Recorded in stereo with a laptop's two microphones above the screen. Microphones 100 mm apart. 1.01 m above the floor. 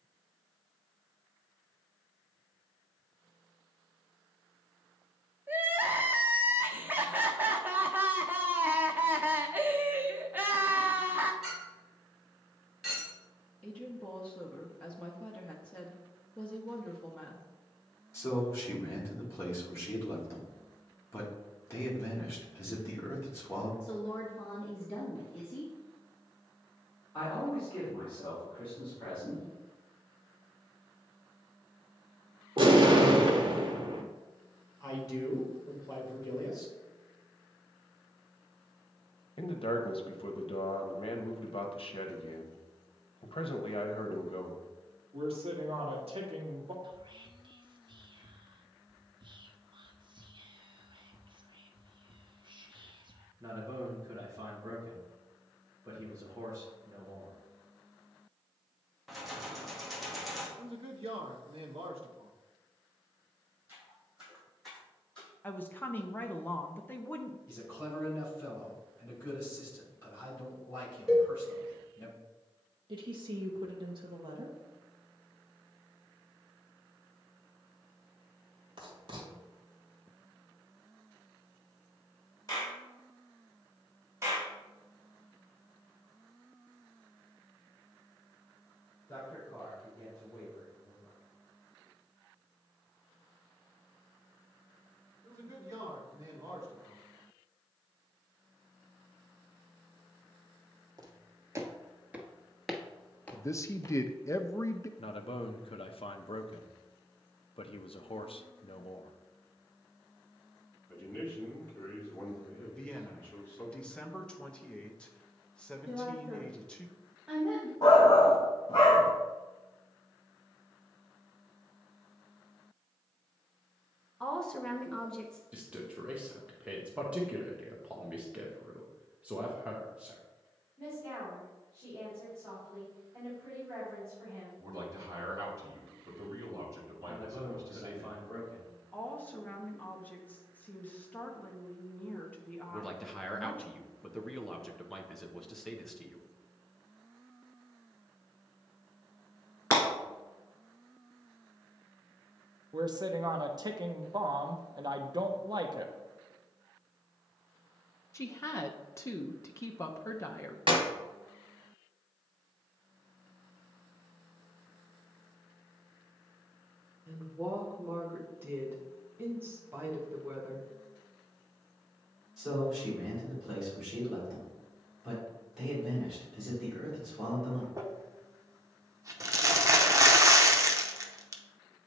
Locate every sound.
5.5 s crying: 20° right (ahead or behind), 0.8 m
11.4 s a clink: centre (ahead or behind), 2 m
13.6 s a woman speaking: 10° left (ahead or behind), 0.9 m
18.1 s a man speaking: 30° left (ahead or behind), 1.5 m
23.8 s a woman speaking: 35° left (ahead or behind), 1.0 m
27.1 s a man speaking: 20° left (ahead or behind), 2.5 m
32.6 s an explosion: 55° right (ahead or behind), 1.1 m
34.8 s a man speaking: 40° left (ahead or behind), 1.6 m
39.4 s a man speaking: 65° left (ahead or behind), 0.9 m
45.1 s a man speaking: 75° right (ahead or behind), 1.4 m
46.8 s whispering: 55° right (ahead or behind), 0.8 m
53.4 s a man speaking: 30° right (ahead or behind), 1.3 m
59.1 s keys jangling: centre (ahead or behind), 0.9 m
60.6 s a man speaking: 80° right, 1.2 m
63.7 s footsteps: 20° right (ahead or behind), 2.5 m; by 65.3 s 10° left (ahead or behind), 3 m
65.4 s a woman speaking: 20° left (ahead or behind), 0.5 m
67.5 s a man speaking: 25° left (ahead or behind), 3 m
71.1 s a cowbell: 5° right (ahead or behind), 2 m
72.9 s a woman speaking: 55° right (ahead or behind), 0.8 m
78.8 s writing: 55° right (ahead or behind), 1.7 m
82.5 s a clap: 40° left (ahead or behind), 1.5 m
84.2 s a clap: 25° right (ahead or behind), 2.5 m
89.1 s a man speaking: 35° left (ahead or behind), 3 m
95.2 s a man speaking: 30° right (ahead or behind), 2.5 m
101.0 s footsteps: 40° right (ahead or behind), 1.3 m; by 104.0 s 30° left (ahead or behind), 1.3 m
103.3 s a man speaking: 30° left (ahead or behind), 0.6 m
105.0 s a man speaking: 70° left (ahead or behind), 0.6 m
110.9 s a man speaking: 20° left (ahead or behind), 2 m
112.7 s a man speaking: 10° left (ahead or behind), 0.7 m
115.9 s a woman speaking: 10° right (ahead or behind), 1.1 m
117.8 s a shout: 45° left (ahead or behind), 0.7 m
124.2 s a woman speaking: 10° left (ahead or behind), 0.6 m
125.5 s a man speaking: 10° right (ahead or behind), 0.7 m
130.8 s a woman speaking: 10° left (ahead or behind), 3 m
134.6 s a man speaking: 30° right (ahead or behind), 2 m
137.1 s a man speaking: 20° left (ahead or behind), 2.5 m
138.9 s a woman speaking: 15° left (ahead or behind), 0.9 m
142.7 s a man speaking: 5° left (ahead or behind), 0.7 m
149.7 s breaking glass: 25° left (ahead or behind), 1.7 m
152.7 s a man speaking: 45° right (ahead or behind), 0.8 m
158.1 s a woman speaking: 30° left (ahead or behind), 0.6 m
160.7 s a clap: 60° right (ahead or behind), 1.4 m
167.1 s a woman speaking: 20° right (ahead or behind), 1.3 m
172.4 s a man speaking: 5° right (ahead or behind), 3 m
177.8 s crumpling: 35° right (ahead or behind), 0.6 m